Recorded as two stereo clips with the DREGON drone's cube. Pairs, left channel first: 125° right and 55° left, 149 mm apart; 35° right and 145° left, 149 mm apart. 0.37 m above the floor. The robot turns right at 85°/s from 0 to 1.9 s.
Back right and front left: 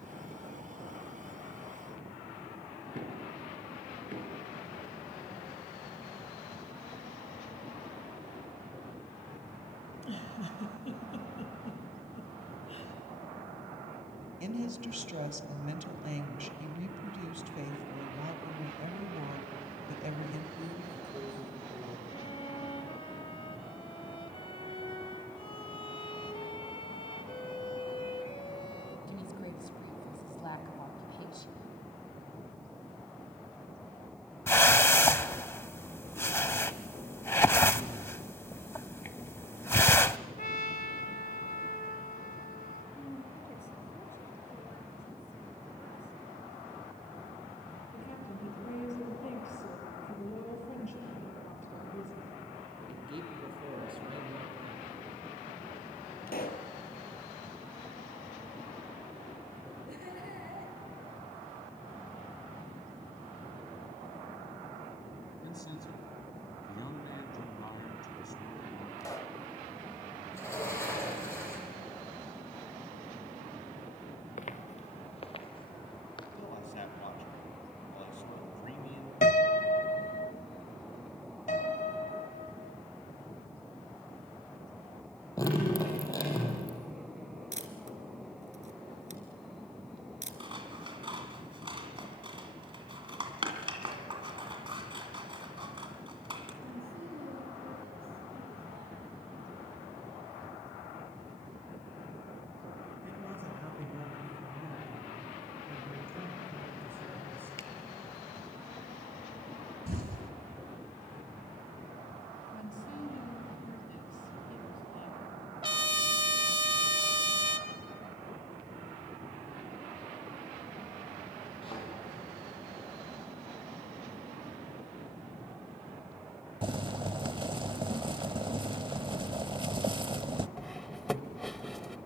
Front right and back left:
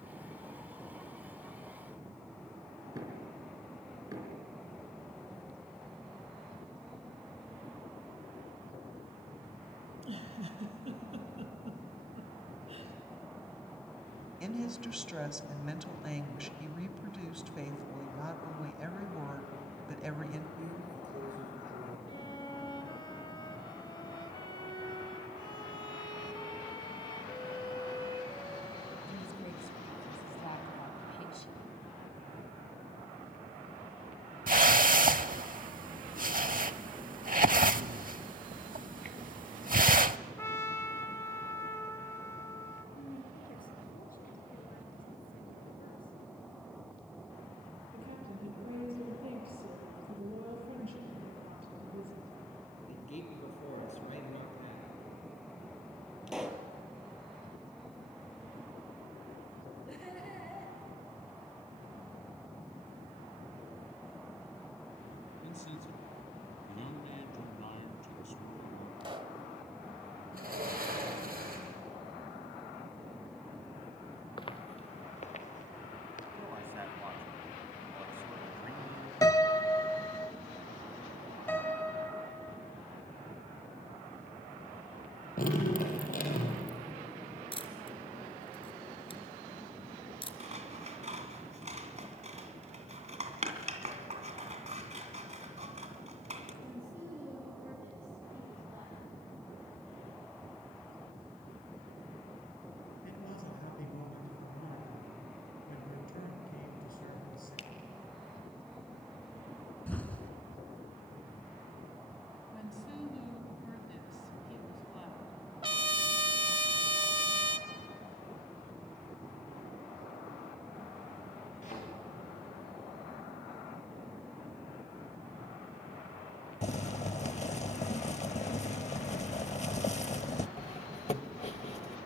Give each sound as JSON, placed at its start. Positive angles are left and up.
{"t": 3.0, "sound": "knocking", "azimuth_deg": 80, "distance_m": 4.5}
{"t": 9.9, "sound": "a giggle", "azimuth_deg": -170, "distance_m": 2.5}
{"t": 14.4, "sound": "a woman speaking", "azimuth_deg": 60, "distance_m": 1.8}
{"t": 20.6, "sound": "a drawer", "azimuth_deg": 115, "distance_m": 4.0}
{"t": 22.1, "sound": "a violin", "azimuth_deg": -85, "distance_m": 2.0}
{"t": 29.1, "sound": "a woman speaking", "azimuth_deg": -75, "distance_m": 1.9}
{"t": 34.5, "sound": "a whoosh", "azimuth_deg": 165, "distance_m": 0.5}
{"t": 40.4, "sound": "a trumpet", "azimuth_deg": -105, "distance_m": 1.5}
{"t": 43.0, "sound": "a woman speaking", "azimuth_deg": -50, "distance_m": 4.5}
{"t": 47.9, "sound": "a woman speaking", "azimuth_deg": -165, "distance_m": 7.5}
{"t": 52.9, "sound": "a man speaking", "azimuth_deg": 0, "distance_m": 4.0}
{"t": 56.3, "sound": "a pop", "azimuth_deg": -130, "distance_m": 2.5}
{"t": 59.9, "sound": "laughter", "azimuth_deg": 50, "distance_m": 5.5}
{"t": 65.4, "sound": "a man speaking", "azimuth_deg": -65, "distance_m": 2.0}
{"t": 69.0, "sound": "a pop", "azimuth_deg": 180, "distance_m": 1.4}
{"t": 70.3, "sound": "a sliding door", "azimuth_deg": 165, "distance_m": 6.0}
{"t": 74.4, "sound": "footsteps", "azimuth_deg": -90, "distance_m": 1.6}
{"t": 76.3, "sound": "a man speaking", "azimuth_deg": -140, "distance_m": 2.5}
{"t": 79.2, "sound": "a piano", "azimuth_deg": -100, "distance_m": 0.7}
{"t": 81.5, "sound": "a piano", "azimuth_deg": -110, "distance_m": 3.0}
{"t": 85.4, "sound": "dripping", "azimuth_deg": -55, "distance_m": 4.5}
{"t": 87.5, "sound": "a camera shutter", "azimuth_deg": 20, "distance_m": 2.0}
{"t": 90.4, "sound": "scissors", "azimuth_deg": 110, "distance_m": 2.5}
{"t": 96.6, "sound": "a woman speaking", "azimuth_deg": 70, "distance_m": 7.0}
{"t": 103.0, "sound": "a man speaking", "azimuth_deg": -20, "distance_m": 4.5}
{"t": 107.6, "sound": "a finger snap", "azimuth_deg": -60, "distance_m": 1.7}
{"t": 109.9, "sound": "an explosion", "azimuth_deg": 45, "distance_m": 1.6}
{"t": 112.5, "sound": "a woman speaking", "azimuth_deg": -120, "distance_m": 3.0}
{"t": 115.6, "sound": "a trumpet", "azimuth_deg": 100, "distance_m": 1.5}
{"t": 121.6, "sound": "a thud", "azimuth_deg": -70, "distance_m": 9.5}
{"t": 126.6, "sound": "boiling", "azimuth_deg": 0, "distance_m": 0.5}
{"t": 130.6, "sound": "cutlery clinking", "azimuth_deg": -40, "distance_m": 0.7}